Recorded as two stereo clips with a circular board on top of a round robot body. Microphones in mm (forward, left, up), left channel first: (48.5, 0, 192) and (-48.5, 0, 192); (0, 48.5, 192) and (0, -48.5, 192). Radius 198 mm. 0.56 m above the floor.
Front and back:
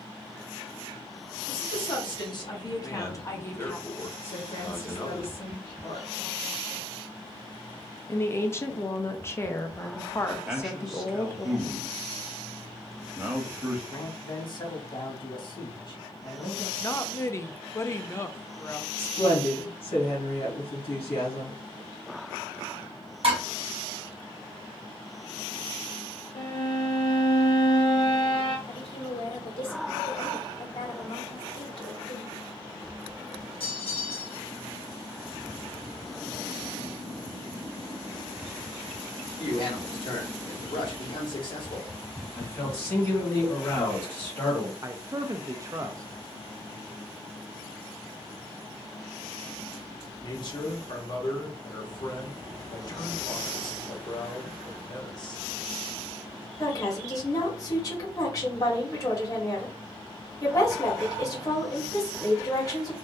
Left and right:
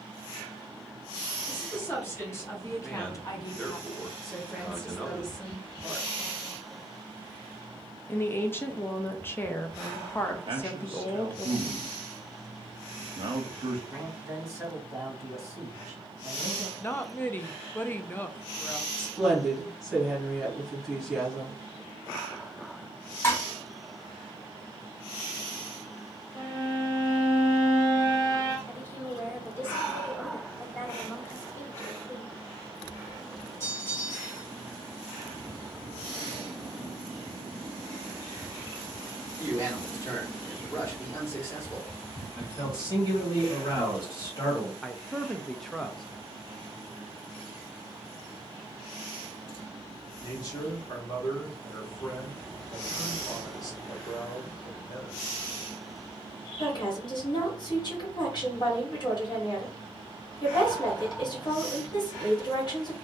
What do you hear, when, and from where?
1.5 s a woman speaking: 20° left, 1.7 m; by 3.8 s 75° left, 1.0 m
2.8 s a man speaking: 20° left, 1.3 m
4.2 s a woman speaking: 5° left, 2 m
8.1 s a woman speaking: 40° left, 0.8 m
10.5 s a man speaking: 105° right, 1.0 m
13.9 s a man speaking: 10° right, 1.6 m
16.8 s a woman speaking: 35° left, 0.6 m
19.0 s a woman speaking: straight ahead, 1.5 m
23.2 s dishes clattering: 155° left, 1.4 m
26.4 s a violin: 40° left, 1.3 m
28.7 s a woman speaking: 25° left, 2 m
33.6 s a bell: 25° left, 1.9 m
39.4 s a man speaking: 30° left, 1.9 m
42.4 s a man speaking: 60° left, 1.7 m
44.8 s a man speaking: 175° left, 0.6 m
50.2 s a man speaking: 40° left, 1.7 m
56.6 s a woman speaking: 50° left, 1.7 m